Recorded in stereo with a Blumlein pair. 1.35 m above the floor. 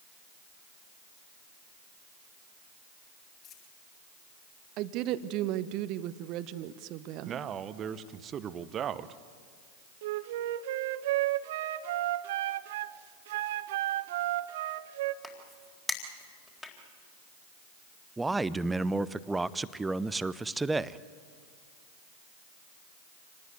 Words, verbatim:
I didn't do my duty with the regiment so bad. Now there's considerable doubt. Why do metamorphic rocks appear on the surface today?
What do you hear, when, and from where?
3.4 s a dropped coin: 35° left, 8 m
4.8 s a woman speaking: 40° right, 1.1 m
7.2 s a man speaking: 25° right, 1.1 m
10.0 s a flute: 55° right, 0.9 m
15.2 s a crack: 10° left, 4 m
18.2 s a man speaking: 10° right, 0.7 m